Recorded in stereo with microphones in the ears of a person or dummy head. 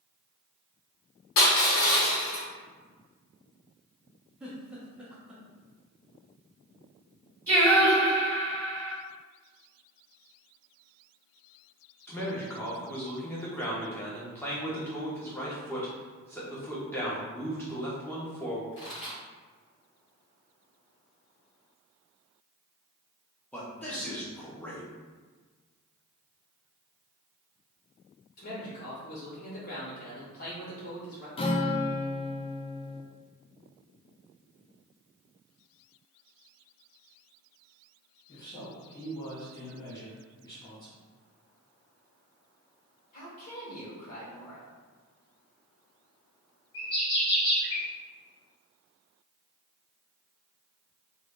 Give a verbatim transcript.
Merenkov was looking at the ground again and playing with the toe of his right foot, set the foot down and moved the left one forward. But this is great. Merenkov was looking at the ground again and playing with the toe of his right foot. If so, he was in a measure responsible. How can you, cried Nora.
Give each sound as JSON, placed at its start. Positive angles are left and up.
{"t": 1.4, "sound": "crushing", "side_deg": 65, "distance_m": 1.2}
{"t": 4.4, "sound": "a giggle", "side_deg": -5, "distance_m": 0.9}
{"t": 7.5, "sound": "singing", "side_deg": 10, "distance_m": 1.9}
{"t": 12.1, "sound": "a man speaking", "side_deg": 10, "distance_m": 1.2}
{"t": 18.7, "sound": "a pop", "side_deg": 45, "distance_m": 1.7}
{"t": 23.5, "sound": "a man speaking", "side_deg": 5, "distance_m": 0.9}
{"t": 28.4, "sound": "a man speaking", "side_deg": 50, "distance_m": 1.6}
{"t": 31.4, "sound": "a guitar", "side_deg": 30, "distance_m": 0.5}
{"t": 38.3, "sound": "a man speaking", "side_deg": 25, "distance_m": 1.7}
{"t": 43.1, "sound": "a woman speaking", "side_deg": 45, "distance_m": 1.7}
{"t": 46.7, "sound": "a bird", "side_deg": 25, "distance_m": 1.8}